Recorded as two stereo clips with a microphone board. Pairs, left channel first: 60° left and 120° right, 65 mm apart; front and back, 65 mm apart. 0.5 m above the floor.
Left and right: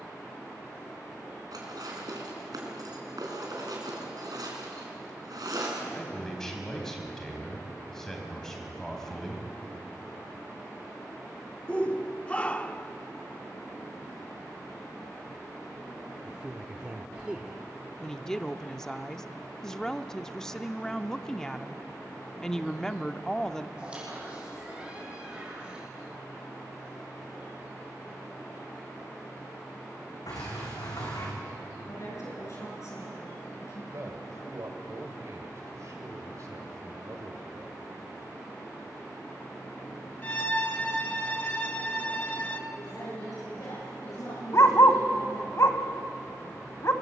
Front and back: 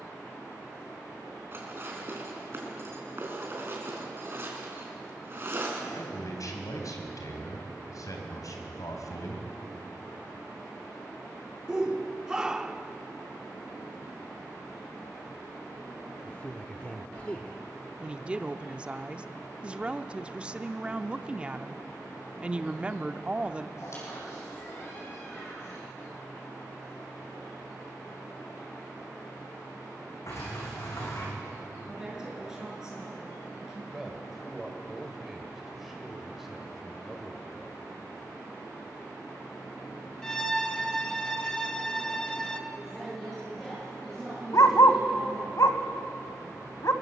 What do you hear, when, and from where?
1.5 s dishes clattering: 130° right, 4 m
5.9 s a man speaking: 25° right, 4 m
11.7 s a shout: 110° left, 0.8 m
16.2 s a man speaking: 60° right, 1.2 m
18.0 s a woman speaking: 130° left, 0.7 m
23.8 s a squeak: 45° right, 9.5 m
30.3 s a sliding door: 40° left, 6 m
31.9 s a woman speaking: 100° left, 8.5 m
33.9 s a man speaking: 95° right, 2 m
40.2 s a violin: 65° left, 1.3 m
42.7 s a woman speaking: 85° left, 8 m
44.5 s a dog barking: 25° left, 1.6 m